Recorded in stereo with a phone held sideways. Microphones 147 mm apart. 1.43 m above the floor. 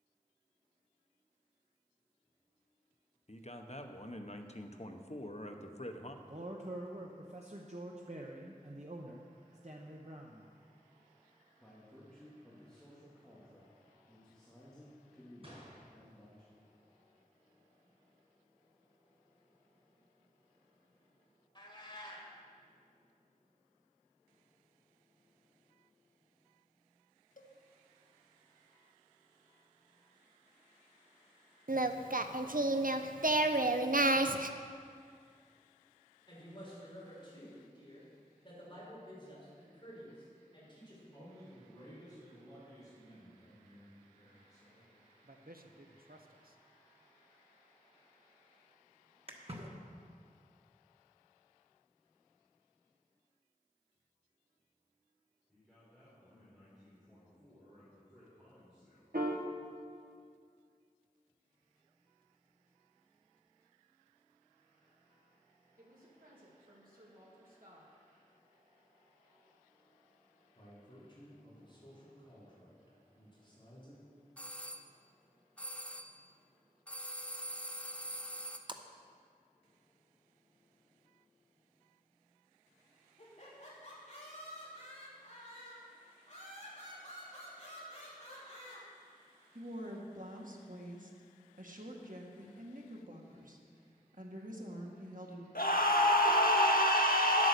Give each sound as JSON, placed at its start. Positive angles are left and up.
{"t": 3.3, "sound": "a man speaking", "side_deg": 50, "distance_m": 0.9}
{"t": 6.2, "sound": "a man speaking", "side_deg": -50, "distance_m": 0.8}
{"t": 11.6, "sound": "a man speaking", "side_deg": 5, "distance_m": 2.0}
{"t": 15.4, "sound": "a gunshot", "side_deg": -40, "distance_m": 4.5}
{"t": 21.6, "sound": "a cat meowing", "side_deg": 35, "distance_m": 1.8}
{"t": 27.4, "sound": "a cowbell", "side_deg": 65, "distance_m": 0.8}
{"t": 31.7, "sound": "singing", "side_deg": -70, "distance_m": 0.5}
{"t": 36.3, "sound": "a woman speaking", "side_deg": 30, "distance_m": 5.5}
{"t": 41.1, "sound": "a man speaking", "side_deg": 25, "distance_m": 5.5}
{"t": 45.2, "sound": "a man speaking", "side_deg": -80, "distance_m": 0.9}
{"t": 49.3, "sound": "a splash", "side_deg": -40, "distance_m": 1.2}
{"t": 55.5, "sound": "a man speaking", "side_deg": -5, "distance_m": 4.5}
{"t": 59.1, "sound": "a piano", "side_deg": -80, "distance_m": 1.2}
{"t": 65.8, "sound": "a woman speaking", "side_deg": -75, "distance_m": 2.0}
{"t": 70.5, "sound": "a man speaking", "side_deg": 30, "distance_m": 4.5}
{"t": 74.4, "sound": "a doorbell", "side_deg": 10, "distance_m": 0.7}
{"t": 78.7, "sound": "a splash", "side_deg": -30, "distance_m": 0.7}
{"t": 83.2, "sound": "laughter", "side_deg": 50, "distance_m": 3.5}
{"t": 89.5, "sound": "a woman speaking", "side_deg": -65, "distance_m": 1.6}
{"t": 95.5, "sound": "a scream", "side_deg": 75, "distance_m": 1.3}